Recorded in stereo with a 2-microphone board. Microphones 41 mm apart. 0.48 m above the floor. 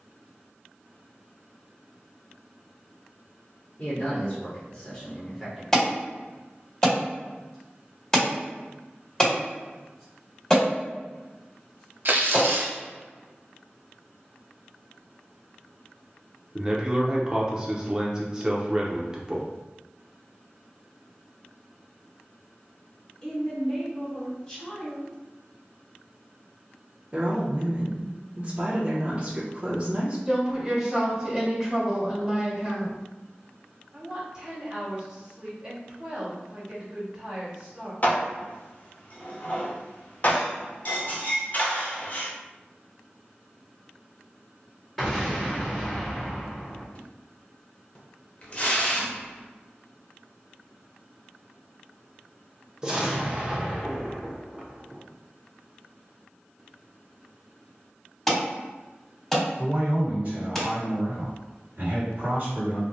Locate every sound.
3.8 s a man speaking: 40° left (ahead or behind), 1.2 m; by 5.6 s centre (ahead or behind), 1.3 m
5.7 s an alarm: 15° left (ahead or behind), 1.9 m
12.1 s tearing paper: 60° right (ahead or behind), 0.9 m
16.6 s a man speaking: 20° right (ahead or behind), 0.7 m
23.2 s a woman speaking: 15° left (ahead or behind), 1.4 m
27.1 s a woman speaking: 30° right (ahead or behind), 0.9 m
30.3 s a woman speaking: 10° right (ahead or behind), 1.8 m
33.9 s a woman speaking: 20° right (ahead or behind), 1.7 m
38.0 s dishes clattering: 45° left (ahead or behind), 0.9 m
45.0 s an explosion: 5° left (ahead or behind), 1.7 m
47.0 s a splash: 35° left (ahead or behind), 0.8 m
52.8 s an explosion: 15° right (ahead or behind), 0.8 m
58.3 s an alarm: 5° left (ahead or behind), 1.8 m
59.6 s a man speaking: 40° right (ahead or behind), 1.8 m